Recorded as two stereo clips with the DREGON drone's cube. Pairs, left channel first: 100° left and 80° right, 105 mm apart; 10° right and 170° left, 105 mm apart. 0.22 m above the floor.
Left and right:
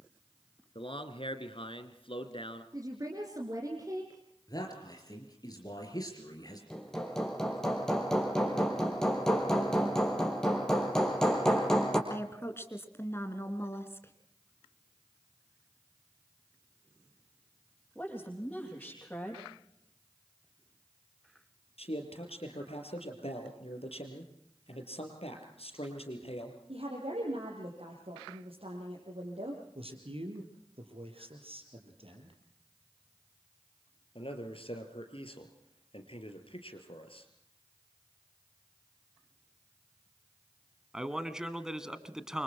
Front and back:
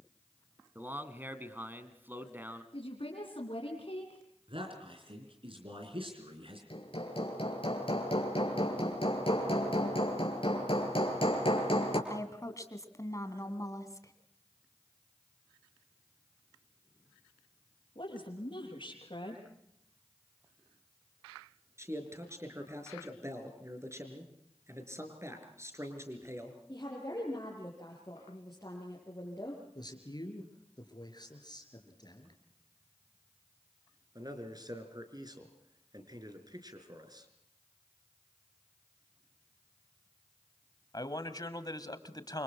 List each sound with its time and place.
0.8 s a man speaking: 100° left, 2 m
2.7 s a woman speaking: 25° right, 3 m
4.5 s a man speaking: 150° left, 3.5 m
6.7 s hammering: 15° left, 4 m
12.1 s a woman speaking: 40° left, 2.5 m
17.9 s a woman speaking: 25° left, 6 m
21.8 s a man speaking: 110° left, 5 m
26.7 s a woman speaking: 70° right, 6.5 m
29.8 s a man speaking: 60° right, 4.5 m
34.1 s a man speaking: 120° left, 4 m
40.9 s a man speaking: straight ahead, 1.6 m